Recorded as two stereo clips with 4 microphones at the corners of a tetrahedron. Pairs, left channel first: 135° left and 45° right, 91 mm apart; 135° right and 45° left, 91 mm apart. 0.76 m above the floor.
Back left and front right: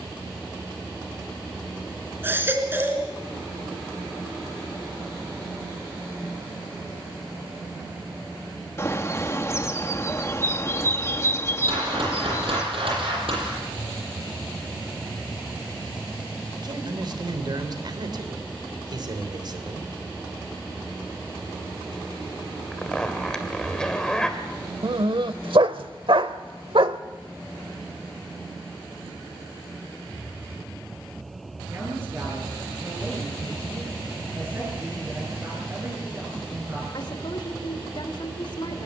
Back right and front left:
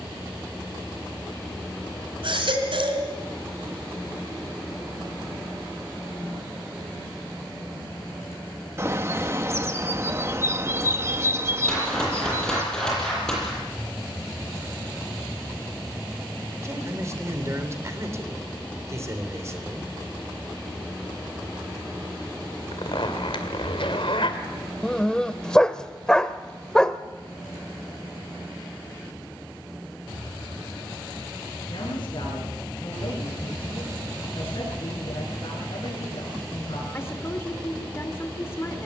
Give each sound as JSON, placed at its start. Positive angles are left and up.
{"t": 2.2, "sound": "a baby crying", "azimuth_deg": 25, "distance_m": 4.0}
{"t": 8.8, "sound": "a bird", "azimuth_deg": 90, "distance_m": 1.2}
{"t": 11.6, "sound": "a whoosh", "azimuth_deg": -55, "distance_m": 9.5}
{"t": 16.6, "sound": "a man speaking", "azimuth_deg": -10, "distance_m": 3.0}
{"t": 22.7, "sound": "a zipper", "azimuth_deg": -140, "distance_m": 2.5}
{"t": 24.8, "sound": "a dog barking", "azimuth_deg": -55, "distance_m": 0.9}
{"t": 31.7, "sound": "a man speaking", "azimuth_deg": -105, "distance_m": 9.5}
{"t": 36.9, "sound": "a woman speaking", "azimuth_deg": 160, "distance_m": 3.0}